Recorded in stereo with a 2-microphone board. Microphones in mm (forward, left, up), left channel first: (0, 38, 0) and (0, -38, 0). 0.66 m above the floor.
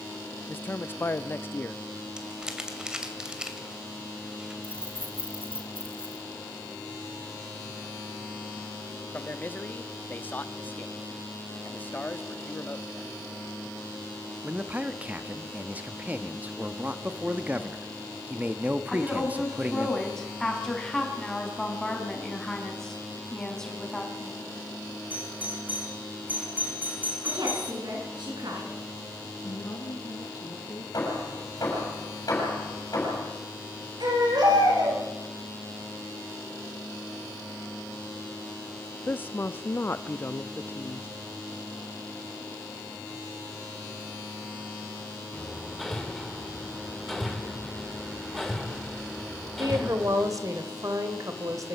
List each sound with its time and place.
0.5 s a man speaking: 30° left (ahead or behind), 0.6 m
2.2 s crumpling: 10° right (ahead or behind), 2.5 m
4.6 s keys jangling: 25° right (ahead or behind), 2 m
9.1 s a man speaking: 25° left (ahead or behind), 1.1 m
14.4 s a man speaking: 20° right (ahead or behind), 0.9 m
18.9 s a woman speaking: 5° left (ahead or behind), 4.5 m
25.1 s a doorbell: 25° right (ahead or behind), 8.5 m
27.2 s a woman speaking: 70° right (ahead or behind), 7.5 m
29.4 s a woman speaking: 50° left (ahead or behind), 6 m
30.9 s hammering: 50° left (ahead or behind), 7.5 m
34.0 s a baby crying: 65° right (ahead or behind), 6 m
39.1 s a woman speaking: 25° left (ahead or behind), 0.6 m
45.3 s hammering: 5° left (ahead or behind), 2.5 m
49.6 s a woman speaking: 50° right (ahead or behind), 2.5 m